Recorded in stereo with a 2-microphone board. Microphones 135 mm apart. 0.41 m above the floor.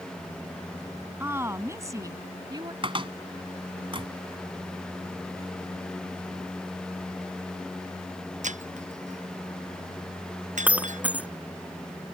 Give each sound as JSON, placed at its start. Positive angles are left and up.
{"t": 1.2, "sound": "a woman speaking", "side_deg": -15}
{"t": 2.8, "sound": "a cupboard door", "side_deg": -40}
{"t": 8.4, "sound": "breaking glass", "side_deg": -65}
{"t": 10.7, "sound": "breaking glass", "side_deg": -10}